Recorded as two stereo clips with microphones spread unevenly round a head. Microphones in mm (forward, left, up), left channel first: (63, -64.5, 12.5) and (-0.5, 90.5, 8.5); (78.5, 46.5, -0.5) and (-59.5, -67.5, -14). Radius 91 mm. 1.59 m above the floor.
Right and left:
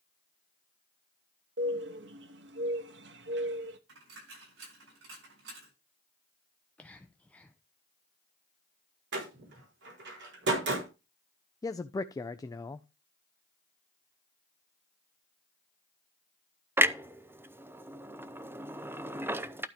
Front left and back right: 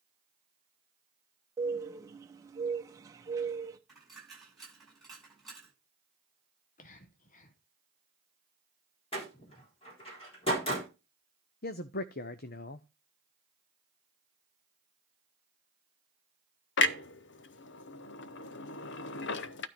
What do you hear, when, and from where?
1.6 s a bird: 145° left, 0.9 m
3.9 s a dropped coin: 130° left, 8.5 m
6.8 s whispering: 10° left, 0.8 m
9.1 s a door slam: 100° left, 3.5 m
11.6 s a man speaking: straight ahead, 0.6 m
16.8 s a clunk: 35° left, 0.6 m